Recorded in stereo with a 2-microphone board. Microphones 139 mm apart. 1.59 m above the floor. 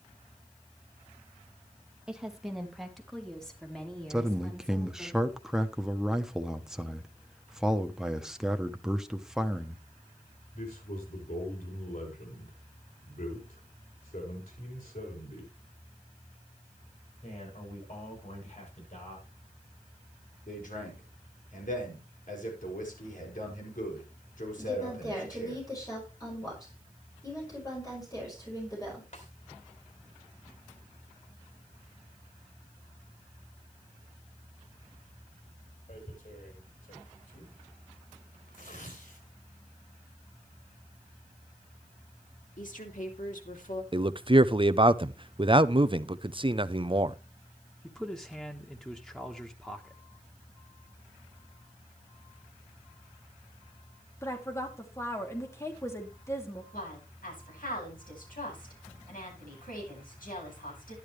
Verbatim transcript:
It has been in practical use for many years. Suddenly came the sharp crack of a rifle outside, followed by a scattered burst of firing. This was the Golden Legend, built seventeen seventy. And are we all going to have to die? They drank, and then, as if the whiskey had done him good, Joe sat up in his chair. He did not dare to leave the shelf unwatched. He went to run downstairs to ring the bell. Eastern papers were full. They looked fearfully about them, without moving, but could see nothing more. He put his hand into his trousers pocket. But I forgot the flour, and the cake was a dismal. While, as for Hallin's distrust, and Anthony Craven's jealous hostility,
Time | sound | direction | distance
2.1 | a woman speaking | 5° right (ahead or behind) | 1.8 m
4.1 | a man speaking | 5° right (ahead or behind) | 1.0 m
10.5 | a man speaking | 75° left (ahead or behind) | 5 m
17.2 | a man speaking | 55° left (ahead or behind) | 8.5 m
20.5 | a man speaking | 65° left (ahead or behind) | 6 m
24.6 | a woman speaking | 25° left (ahead or behind) | 6 m
29.1 | a snare drum | 55° left (ahead or behind) | 3 m
35.9 | tearing paper | 70° left (ahead or behind) | 4.5 m
42.6 | a woman speaking | 65° left (ahead or behind) | 3 m
43.9 | a man speaking | 35° right (ahead or behind) | 0.6 m
47.8 | a man speaking | 5° left (ahead or behind) | 1.2 m
54.2 | a woman speaking | 20° left (ahead or behind) | 3 m
56.7 | a woman speaking | 75° left (ahead or behind) | 9 m